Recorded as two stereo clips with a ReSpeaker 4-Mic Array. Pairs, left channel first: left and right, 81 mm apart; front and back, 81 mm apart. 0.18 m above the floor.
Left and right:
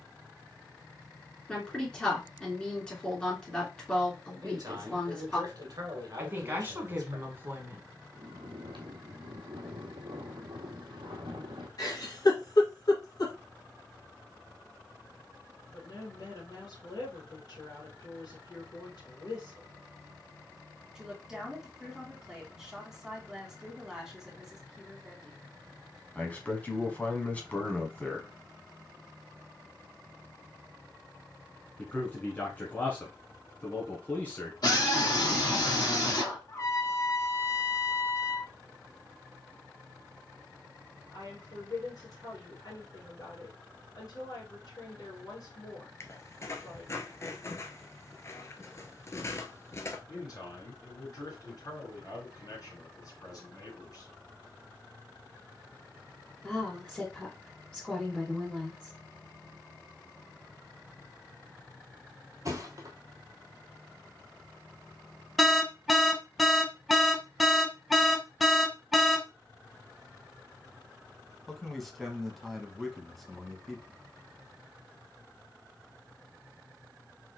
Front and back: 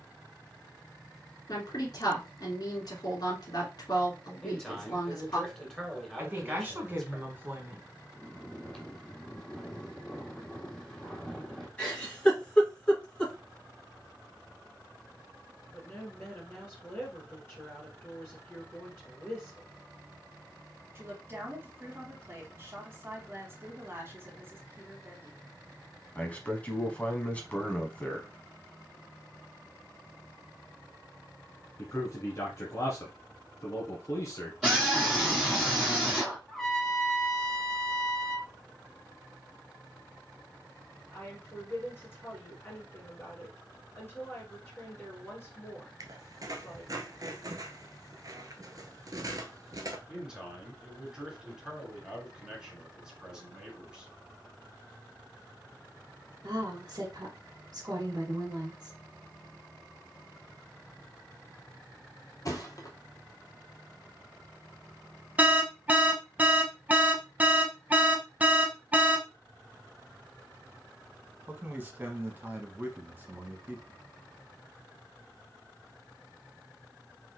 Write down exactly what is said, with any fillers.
And I'm pretty tough and mean to hold on to that twelve a week as long as possible. I think I shall give him employment. But no Madam Mouse will ever venture out of doors if you're going to whistle. She looked down at the fruit on her plate and shot a side glance through her lashes at Missus Peter Bentley. I expect you will find Miss Byrne up there. He proved to be Doctor Glossop, the local police surgeon. I am forbidden to tell you anything about it until I have returned there once more. But in time, it will drift entirely out of connection with its present neighbors. Ah, said Puck, squatting by the windlass. How can we stem the tide of wickedness among the people?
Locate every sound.
1.5 s a woman speaking: 15° left, 2.5 m
4.4 s a man speaking: 80° right, 2 m
6.2 s a woman speaking: 135° right, 1.6 m
8.1 s snoring: 80° right, 1.4 m
11.8 s a giggle: 75° left, 2.5 m
15.7 s a woman speaking: 60° left, 3 m
20.9 s a woman speaking: 165° right, 1.6 m
26.1 s a man speaking: 45° left, 1.1 m
31.8 s a man speaking: 30° left, 1.4 m
34.6 s a scream: 85° left, 2.5 m
36.5 s a trumpet: 80° left, 0.9 m
41.1 s a woman speaking: 60° left, 3 m
46.0 s a squeak: 140° left, 0.8 m
50.1 s a man speaking: 105° left, 2.5 m
56.4 s a woman speaking: 165° left, 2 m
62.5 s a thud: 45° right, 1.3 m
65.4 s an alarm: straight behind, 0.9 m
71.5 s a man speaking: 175° left, 1.1 m